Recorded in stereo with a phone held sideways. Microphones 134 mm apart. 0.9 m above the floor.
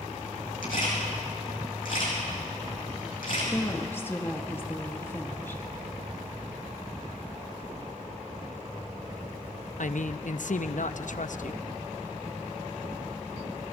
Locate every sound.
0.6 s a camera shutter: 80° left, 9 m
3.5 s a woman speaking: 15° left (ahead or behind), 1.3 m
9.8 s a man speaking: 65° left (ahead or behind), 0.7 m